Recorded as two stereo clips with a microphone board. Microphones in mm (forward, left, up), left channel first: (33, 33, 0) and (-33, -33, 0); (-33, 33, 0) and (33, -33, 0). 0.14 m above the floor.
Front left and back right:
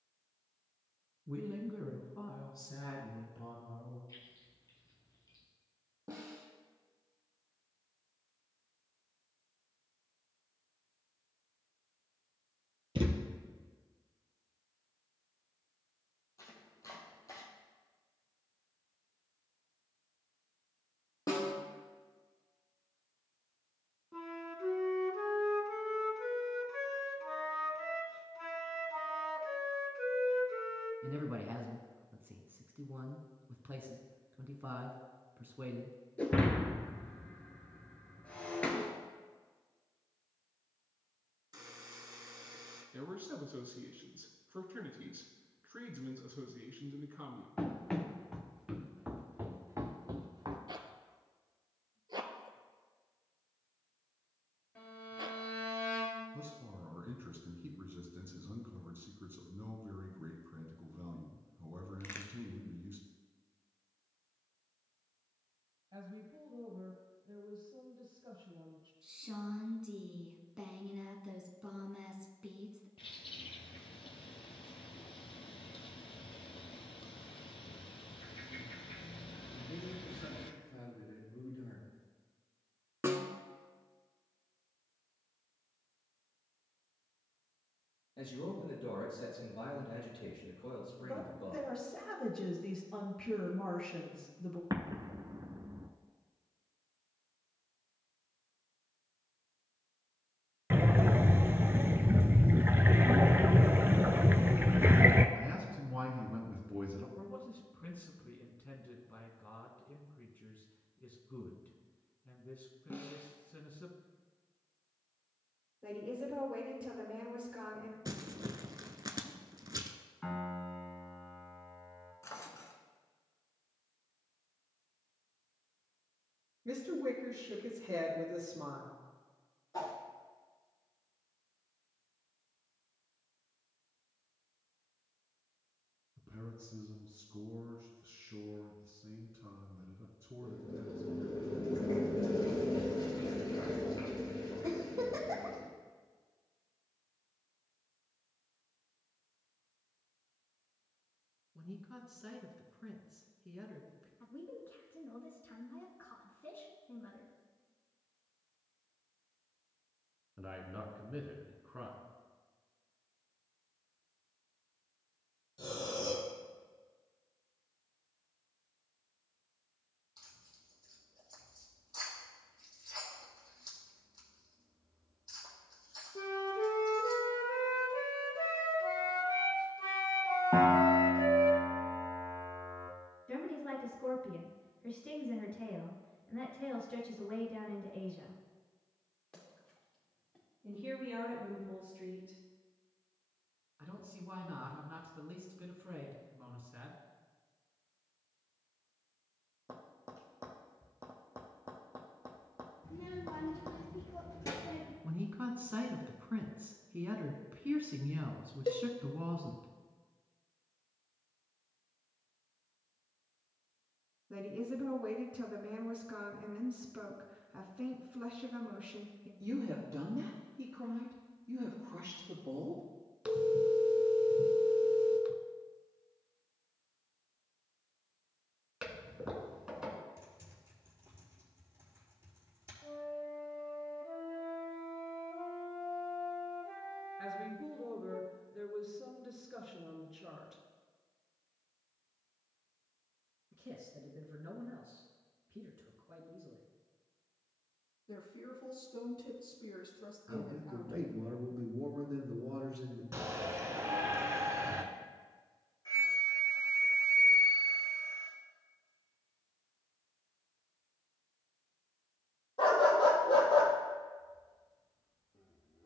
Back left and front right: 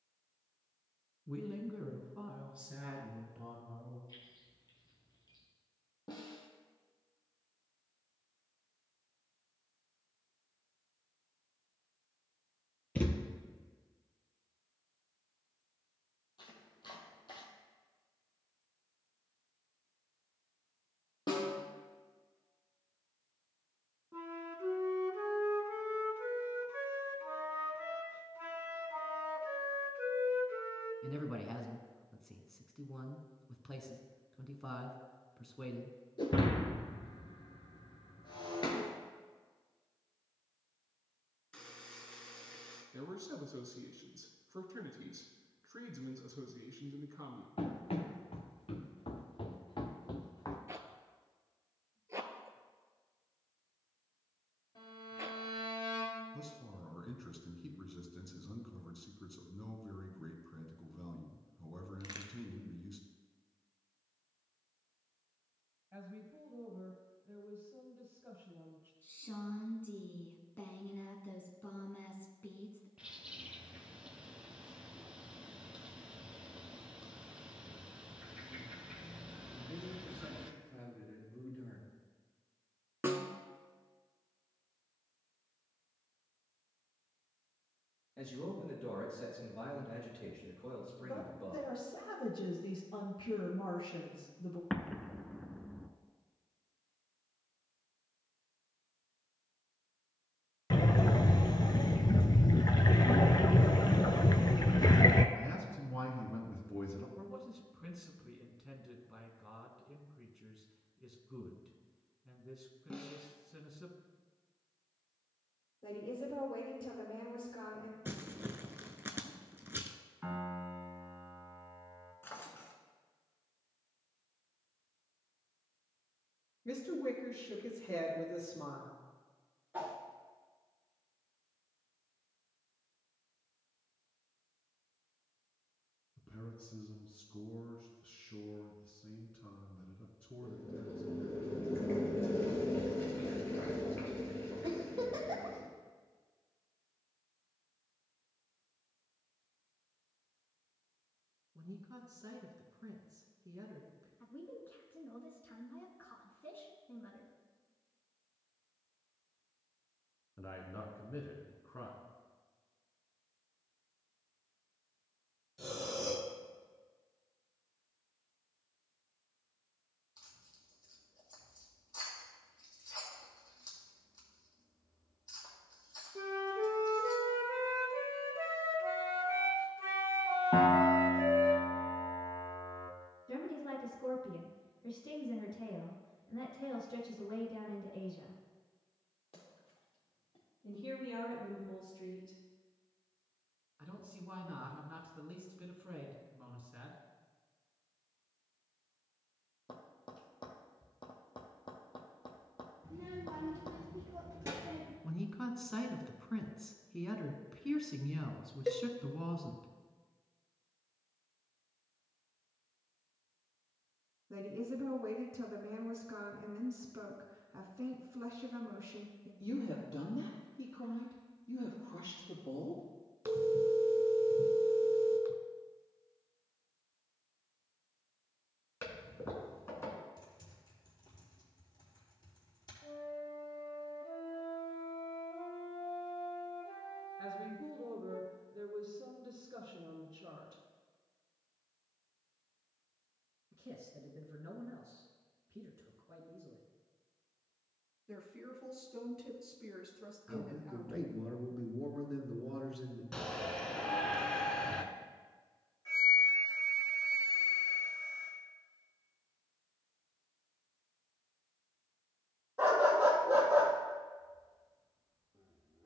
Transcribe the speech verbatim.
We linger a while sadly upon our old. And everybody has them. Let's see, sixty-one with places, twenty-five persuaded. There were sub-associations, fraternities, tradesmen's associations in the commune. Thus far, our interest in heat resistance has uncovered secrets of no very great practical value. However entertaining the use. As we pulled over, there was some discussion on Sean D. banging out those bomb-ass beats. Beginning of the section founded in Moudon. As you open the door, it sets in violent agitation the coiled spring but above. They are savages, these unpure Martians. The bo- I asked him why he went with boys at all. For what is principally intended by God in creatures is good, and this consists in a sub. Lady Isabel waited till the man was gone and. Mister Wicker shook his head with a smile. The paroxysm scourged the shore at the same time that it tore the decks. When he caught sight of the prince, he uttered, "Have we been captained all this time by a codfish?" they muttered. And I have not committed any crime. Germany's like a scorpion. Her sting's in her tail, and that tail stretches away down into Asia. And here we are at Wimpole Street. I don't see why not. I'm not the least bit afraid, Mona said. No wonder Wimpy got so... When he caught sight of the prince, he uttered piercing yells which shook the walls of the... Lady Isabel waited till the man was gone and then spoke, a faint flush of emotion. You have done that? He cried. You have crushed the bull? As we pulled over, there was some discussion on the chart. A kiss that had been for no one else, Peter took quite easily. Their fearful stone-tipped spears thrust in and out. The Baitwater will be warmer than the waters in the...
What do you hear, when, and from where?
1.3 s a woman speaking: 140° right, 1.4 m; by 4.0 s 30° left, 3.5 m
4.1 s keys jangling: 95° left, 1.9 m
6.1 s a snare drum: 175° left, 1.9 m
12.9 s a thud: 150° right, 1.3 m
16.4 s chopping: 100° left, 1.5 m
21.3 s a snare drum: 95° left, 2.5 m
24.1 s a flute: 50° right, 1.0 m
31.0 s a man speaking: 145° right, 1.1 m
36.2 s breaking glass: 120° left, 1.4 m
41.5 s a buzzer: 150° right, 1.5 m
42.9 s a man speaking: 75° right, 1.3 m
47.6 s running footsteps: 125° left, 1.7 m; by 50.6 s 175° right, 1.4 m
50.7 s a zipper: 100° right, 0.6 m
54.8 s a violin: 115° left, 3 m
56.3 s a man speaking: 140° right, 1.3 m
62.0 s a crack: 15° right, 0.8 m
65.9 s a woman speaking: 110° right, 2 m
69.0 s a woman speaking: 160° left, 1.1 m
73.0 s a bird: 35° left, 0.7 m
79.5 s a man speaking: 65° left, 3 m
83.0 s a snare drum: 95° right, 0.8 m
88.2 s a man speaking: 55° left, 3.5 m
91.0 s a woman speaking: 125° left, 2 m
94.7 s an explosion: 140° right, 0.6 m
100.7 s breathing: 165° left, 0.5 m
105.3 s a man speaking: 170° left, 1.9 m
107.2 s a man speaking: 35° left, 1.5 m
112.9 s a snare drum: 70° left, 1.0 m
115.8 s a woman speaking: 150° left, 3.5 m
118.0 s crumpling: 105° right, 0.6 m
120.2 s a piano: 35° right, 1.3 m
122.2 s a drawer: 80° left, 0.9 m
126.7 s a woman speaking: 175° right, 2.5 m
129.7 s a whoosh: 20° left, 1.7 m
136.2 s a man speaking: 160° right, 1.5 m
140.4 s boiling: 75° left, 3 m
144.6 s a giggle: 80° right, 1.7 m
151.6 s a woman speaking: 50° right, 1.7 m
154.2 s a woman speaking: 90° left, 1.8 m
160.4 s a man speaking: 165° left, 1.2 m
165.6 s breathing: 45° left, 2.5 m
170.2 s tearing paper: 175° right, 2.5 m
176.2 s a flute: 10° left, 1.6 m
180.5 s a piano: 165° left, 1.4 m
183.3 s a woman speaking: 120° left, 2 m
189.3 s a splash: 125° left, 3.5 m
190.6 s a woman speaking: 160° left, 3 m
193.8 s a man speaking: 95° right, 1.7 m
199.7 s tapping: 165° left, 1.4 m
202.8 s a child speaking: 10° left, 2 m
205.0 s a woman speaking: 145° right, 1.0 m
208.7 s a cowbell: 45° left, 0.8 m
214.3 s a woman speaking: 70° right, 1.2 m
219.4 s a woman speaking: 170° left, 3 m
223.2 s a phone ringing: 70° right, 0.8 m
228.8 s a toilet flushing: 155° left, 1.7 m
230.2 s typing on a keyboard: 170° left, 3.5 m
232.8 s a flute: 125° left, 1.5 m
237.2 s a woman speaking: 50° right, 2 m
243.5 s a man speaking: 85° right, 1.9 m
248.1 s a woman speaking: 35° left, 2 m
250.3 s a man speaking: 135° right, 2 m
253.1 s a shout: 150° right, 1.2 m
255.8 s a flute: 85° left, 4 m
262.6 s a dog barking: 30° left, 2 m